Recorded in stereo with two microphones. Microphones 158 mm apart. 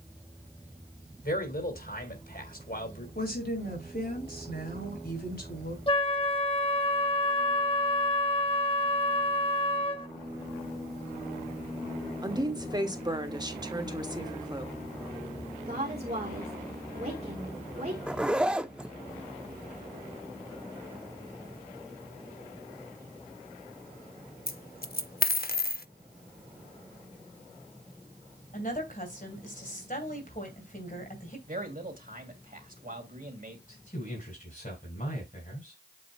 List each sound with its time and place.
1.2 s a man speaking: 65° left (ahead or behind), 3 m
3.1 s a woman speaking: 70° left (ahead or behind), 4 m
5.9 s a flute: 35° left (ahead or behind), 0.9 m
12.2 s a woman speaking: 25° right (ahead or behind), 1.5 m
15.6 s a woman speaking: 45° right (ahead or behind), 1.8 m
18.1 s a zipper: 5° right (ahead or behind), 0.6 m
24.5 s a dropped coin: 65° left (ahead or behind), 0.5 m
28.5 s a woman speaking: 55° left (ahead or behind), 3 m
31.5 s a man speaking: 60° right (ahead or behind), 2 m
33.7 s a man speaking: 55° left (ahead or behind), 3 m